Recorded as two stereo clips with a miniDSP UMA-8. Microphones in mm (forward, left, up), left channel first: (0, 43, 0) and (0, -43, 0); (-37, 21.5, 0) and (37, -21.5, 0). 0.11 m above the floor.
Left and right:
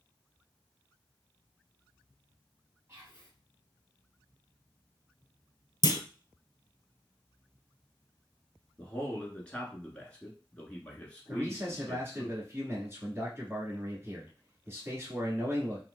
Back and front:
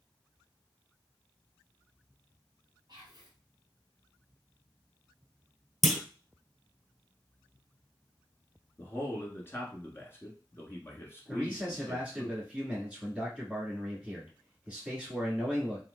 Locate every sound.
2.9 s whispering: 45° right, 2 m
5.8 s a clunk: 60° left, 0.5 m
8.8 s a man speaking: 150° left, 1.2 m
11.3 s a man speaking: 95° right, 1.3 m